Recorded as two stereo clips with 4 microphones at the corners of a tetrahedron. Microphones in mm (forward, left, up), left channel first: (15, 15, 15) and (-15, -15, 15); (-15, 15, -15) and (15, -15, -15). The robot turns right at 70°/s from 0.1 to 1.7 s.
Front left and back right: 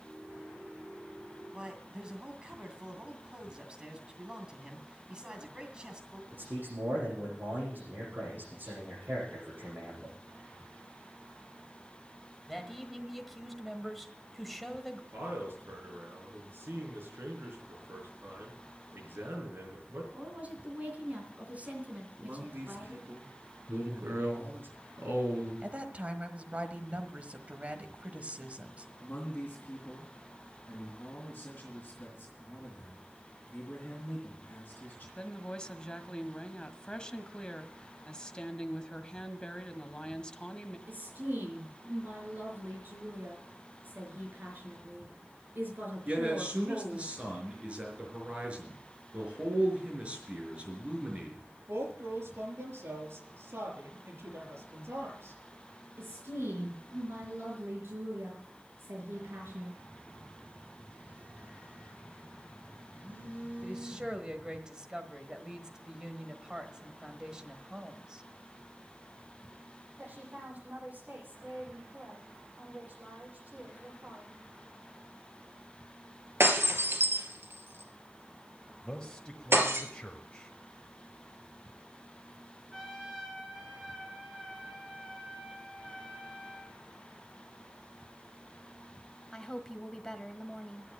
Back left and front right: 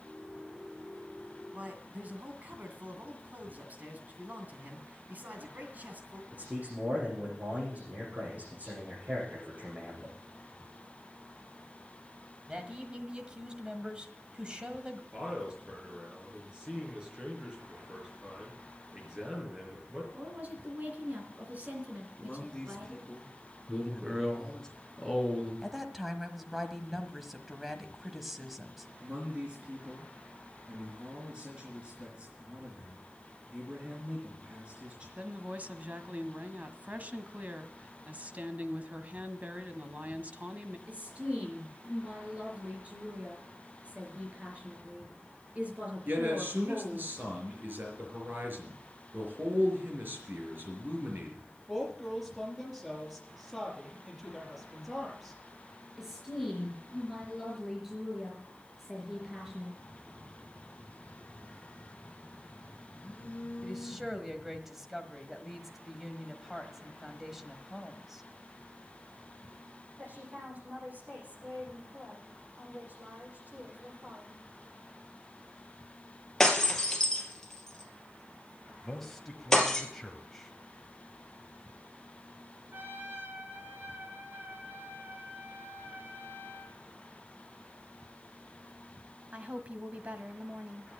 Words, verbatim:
Why, there's a whole cupboard full of old clothes upstairs which belong to him, besides a great chest full. It speaks more than would volumes of mere praise concerning her character for true manhood. That evening the accused members, to show the files turned around, and seeing the strangers for the first time, examined them with what? Or was it the waking up of a sentiment which among these people, little girl, old. At that time I was writing numbers of dramatic criticisms. Among these people, and in all essential respects, one of them, Abraham Lincoln, passed his ch- Then the voice of Jacqueline rang out fresh and clear, as standing with her hand buried in the lion's tawny mane. Esteem, my lovely Julia, said he passionately, is but a Yet as soon as the sun is at the horizon, the whole hemisphere is illuminated. Both girls flung themselves, sobbing, into their husband's arms. Esteem, my lovely Julia, said he passionately. It is surely a great discovery that leads to the union of hearts and the foundation of homes. That she found mother's face buried in blood, on which large tears were falling. Thus declares the Church. I hope you will be better in the morning.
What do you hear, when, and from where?
1.5 s a man speaking: 85° right, 2.5 m; by 6.2 s 70° right, 2.5 m
6.3 s a man speaking: 90° right, 9 m
12.5 s a man speaking: 40° right, 1.6 m
15.1 s a man speaking: 115° right, 4.5 m
20.1 s a woman speaking: 85° right, 3.5 m
22.2 s a man speaking: 145° right, 3.5 m
23.7 s a man speaking: 120° right, 3 m
25.6 s a woman speaking: 130° right, 1.2 m
29.0 s a man speaking: 5° right, 2.5 m
35.2 s a woman speaking: 15° right, 1.2 m
40.9 s a woman speaking: 100° right, 4.5 m
46.0 s a man speaking: 75° right, 5 m
51.7 s a woman speaking: 130° right, 5.5 m
56.0 s a woman speaking: 125° right, 4.5 m
59.8 s a phone buzzing: 175° right, 2.5 m
63.6 s a woman speaking: 115° right, 1.4 m
70.0 s a woman speaking: 85° right, 9.5 m
76.4 s breaking glass: 145° right, 2.5 m
78.8 s a man speaking: 65° left, 1.2 m
82.7 s a trumpet: 45° right, 4 m
89.3 s a woman speaking: 25° right, 1.1 m